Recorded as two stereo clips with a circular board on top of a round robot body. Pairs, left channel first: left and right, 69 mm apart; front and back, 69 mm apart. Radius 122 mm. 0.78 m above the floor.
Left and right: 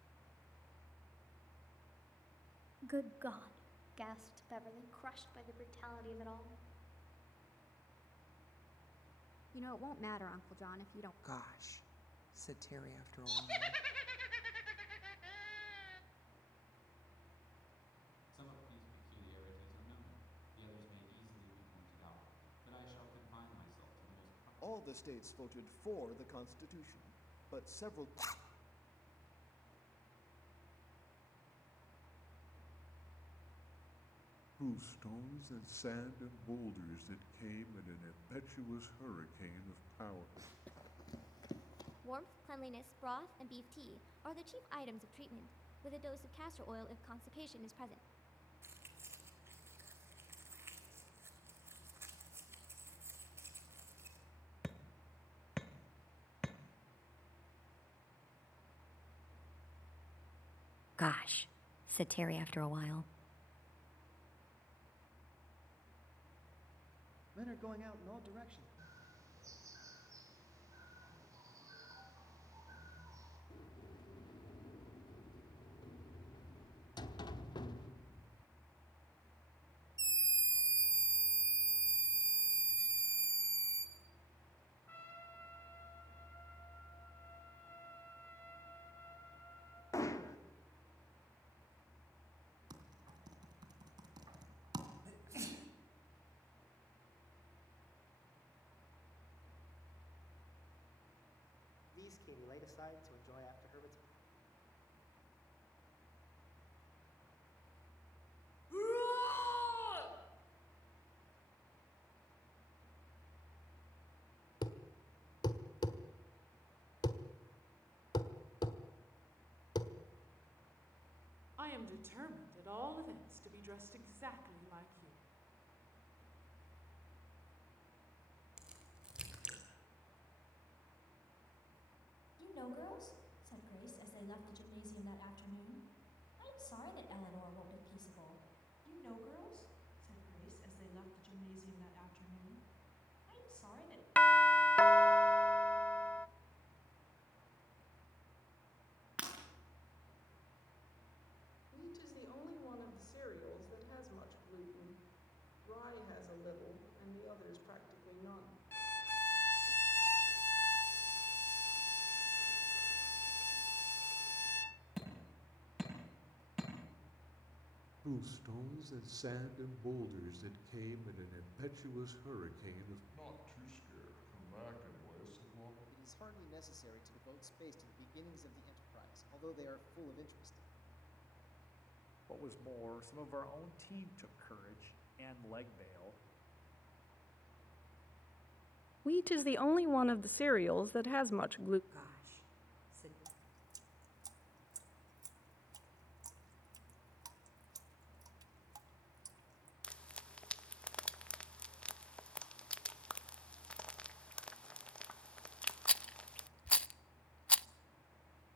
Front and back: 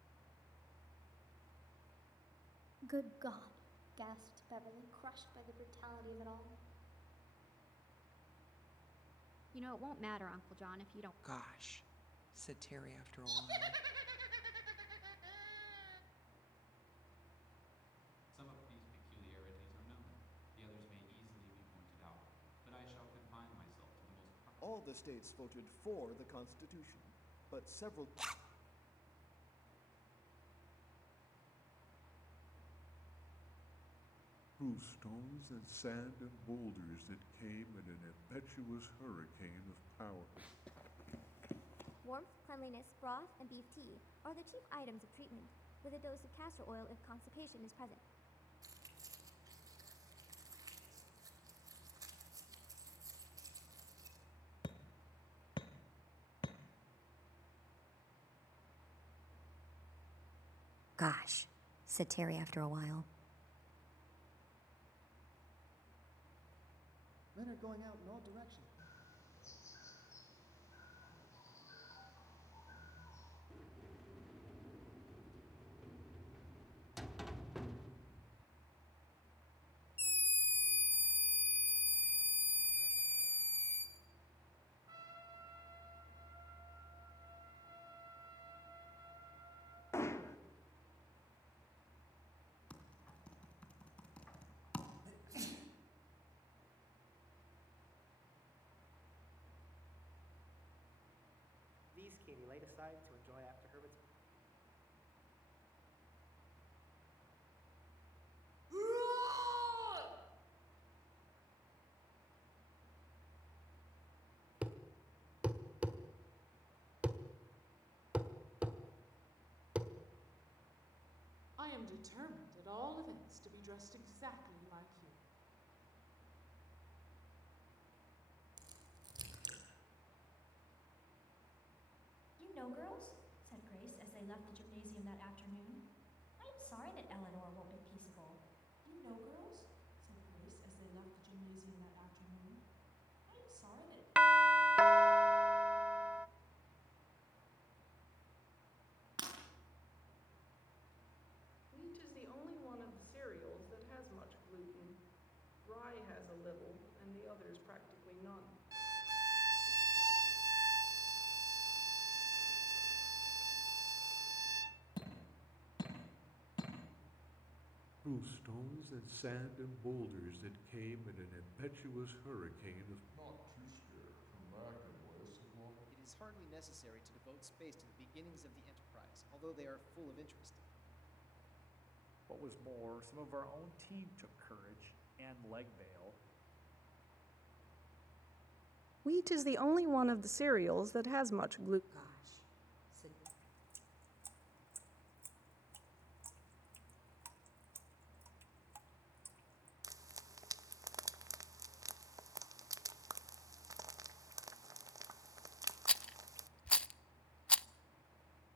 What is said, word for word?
Good God, gasped Beverly, crushed by the brutality of it all. You know, it won't matter, Uncle John, if you don't... Gosh, said Terry after a while. Some of these peculiarities are known. The others may easily be pointed out, but I shall confine myself to the most... All the states voted for the Constitution, but several... Stones and sand and boulders that came in an impetuous hurricane of power. Warmth, cleanliness, broth, and beef tea are the chief items of treatment, with a dose of castor oil if constipation is present. Gosh, said Terry after a while. Men are going out in all directions. These can be laid aside to enjoy after Herbert's... I am determined at all events to be dressed exactly like you. No, girls, said Grace as they left the gymnasium that afternoon. I am sorry that Eleanor won't be peaceable. You know, girls, said Grace as they left the gymnasium that afternoon. I am sorry that... Wheat is the only one of the cereals that has much gluten. Rye has a little, and the others practically none. Stones and sand and boulders that came in an impetuous hurricane of... Not too scared. Come back and voice the law. It is hardly necessary to devote space to the beginnings of the enterprise, although they are full of interest. What was more, some of our own team took courage and leg bail. Wheat is the only one of the cereals that has much gluten. Gosh, said...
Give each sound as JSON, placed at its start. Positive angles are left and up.
{"t": 2.8, "sound": "a woman speaking", "azimuth_deg": -140, "distance_m": 1.4}
{"t": 9.5, "sound": "a woman speaking", "azimuth_deg": 110, "distance_m": 1.3}
{"t": 11.2, "sound": "a woman speaking", "azimuth_deg": 85, "distance_m": 1.2}
{"t": 13.3, "sound": "laughter", "azimuth_deg": 165, "distance_m": 2.5}
{"t": 18.3, "sound": "a man speaking", "azimuth_deg": 85, "distance_m": 8.5}
{"t": 24.6, "sound": "a man speaking", "azimuth_deg": 50, "distance_m": 1.6}
{"t": 28.2, "sound": "a zipper", "azimuth_deg": 100, "distance_m": 1.6}
{"t": 34.6, "sound": "a man speaking", "azimuth_deg": 50, "distance_m": 1.9}
{"t": 40.4, "sound": "running footsteps", "azimuth_deg": -115, "distance_m": 0.7}
{"t": 42.0, "sound": "a woman speaking", "azimuth_deg": 5, "distance_m": 1.0}
{"t": 48.6, "sound": "keys jangling", "azimuth_deg": -145, "distance_m": 3.5}
{"t": 54.6, "sound": "hammering", "azimuth_deg": 5, "distance_m": 0.7}
{"t": 61.0, "sound": "a woman speaking", "azimuth_deg": 150, "distance_m": 0.6}
{"t": 67.3, "sound": "a man speaking", "azimuth_deg": -165, "distance_m": 1.7}
{"t": 68.8, "sound": "a bird", "azimuth_deg": -50, "distance_m": 5.0}
{"t": 73.5, "sound": "a sliding door", "azimuth_deg": 95, "distance_m": 1.3}
{"t": 80.0, "sound": "a scream", "azimuth_deg": -55, "distance_m": 3.0}
{"t": 84.9, "sound": "a trumpet", "azimuth_deg": 150, "distance_m": 6.5}
{"t": 89.9, "sound": "hammering", "azimuth_deg": 50, "distance_m": 2.0}
{"t": 92.7, "sound": "typing on a keyboard", "azimuth_deg": -75, "distance_m": 2.5}
{"t": 95.0, "sound": "a sneeze", "azimuth_deg": -140, "distance_m": 6.0}
{"t": 101.9, "sound": "a man speaking", "azimuth_deg": 120, "distance_m": 2.5}
{"t": 108.7, "sound": "a shout", "azimuth_deg": 145, "distance_m": 4.5}
{"t": 114.6, "sound": "a thud", "azimuth_deg": 110, "distance_m": 1.5}
{"t": 121.6, "sound": "a woman speaking", "azimuth_deg": -145, "distance_m": 2.5}
{"t": 128.6, "sound": "a crack", "azimuth_deg": -170, "distance_m": 5.0}
{"t": 132.4, "sound": "a woman speaking", "azimuth_deg": 75, "distance_m": 5.5}
{"t": 138.8, "sound": "a woman speaking", "azimuth_deg": 165, "distance_m": 7.0}
{"t": 144.2, "sound": "a doorbell", "azimuth_deg": 130, "distance_m": 0.9}
{"t": 149.2, "sound": "breaking glass", "azimuth_deg": -165, "distance_m": 7.5}
{"t": 151.7, "sound": "a woman speaking", "azimuth_deg": 70, "distance_m": 4.5}
{"t": 158.7, "sound": "a violin", "azimuth_deg": 145, "distance_m": 0.6}
{"t": 165.0, "sound": "hammering", "azimuth_deg": -5, "distance_m": 10.0}
{"t": 168.0, "sound": "a man speaking", "azimuth_deg": -120, "distance_m": 2.0}
{"t": 173.1, "sound": "a man speaking", "azimuth_deg": 170, "distance_m": 7.0}
{"t": 175.9, "sound": "a man speaking", "azimuth_deg": 95, "distance_m": 1.9}
{"t": 182.3, "sound": "a man speaking", "azimuth_deg": 135, "distance_m": 2.0}
{"t": 189.1, "sound": "a woman speaking", "azimuth_deg": 150, "distance_m": 0.6}
{"t": 191.9, "sound": "a woman speaking", "azimuth_deg": -145, "distance_m": 3.0}
{"t": 193.2, "sound": "dripping", "azimuth_deg": -120, "distance_m": 1.0}
{"t": 199.8, "sound": "frying", "azimuth_deg": 160, "distance_m": 0.8}
{"t": 205.9, "sound": "a rattle", "azimuth_deg": 50, "distance_m": 0.6}